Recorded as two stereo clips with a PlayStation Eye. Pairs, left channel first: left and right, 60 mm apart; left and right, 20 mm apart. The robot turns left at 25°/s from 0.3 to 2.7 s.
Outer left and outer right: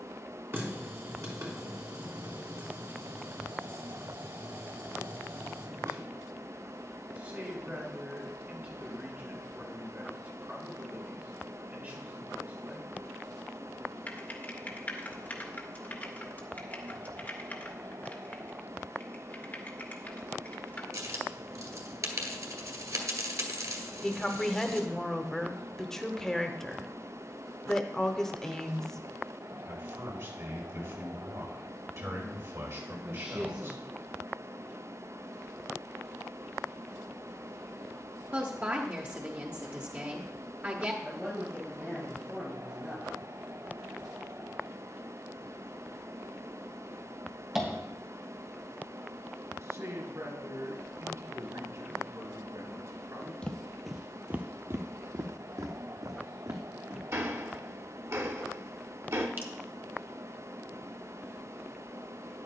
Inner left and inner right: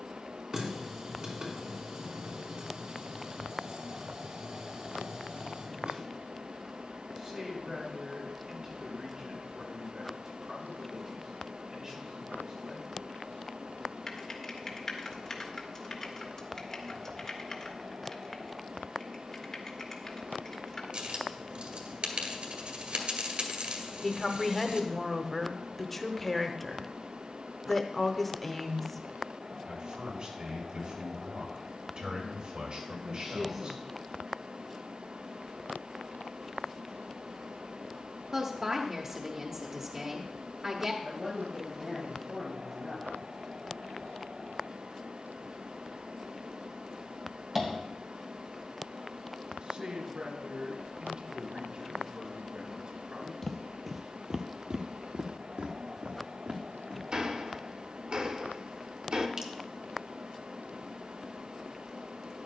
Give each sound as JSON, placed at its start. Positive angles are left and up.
{"t": 0.5, "sound": "a running tap", "side_deg": -40, "distance_m": 3.0}
{"t": 7.2, "sound": "a man speaking", "side_deg": -30, "distance_m": 5.0}
{"t": 14.1, "sound": "typing on a keyboard", "side_deg": 30, "distance_m": 1.6}
{"t": 20.9, "sound": "a dropped coin", "side_deg": -75, "distance_m": 1.8}
{"t": 24.0, "sound": "a woman speaking", "side_deg": 10, "distance_m": 1.0}
{"t": 29.6, "sound": "a man speaking", "side_deg": -55, "distance_m": 4.0}
{"t": 33.0, "sound": "a woman speaking", "side_deg": -20, "distance_m": 1.2}
{"t": 38.3, "sound": "a woman speaking", "side_deg": -30, "distance_m": 1.0}
{"t": 41.0, "sound": "a man speaking", "side_deg": -15, "distance_m": 6.5}
{"t": 47.5, "sound": "tapping", "side_deg": -10, "distance_m": 2.5}
{"t": 49.6, "sound": "a man speaking", "side_deg": -65, "distance_m": 3.0}
{"t": 53.4, "sound": "footsteps", "side_deg": 15, "distance_m": 0.8}
{"t": 57.1, "sound": "ticking", "side_deg": -55, "distance_m": 1.0}
{"t": 59.4, "sound": "dripping", "side_deg": -35, "distance_m": 1.1}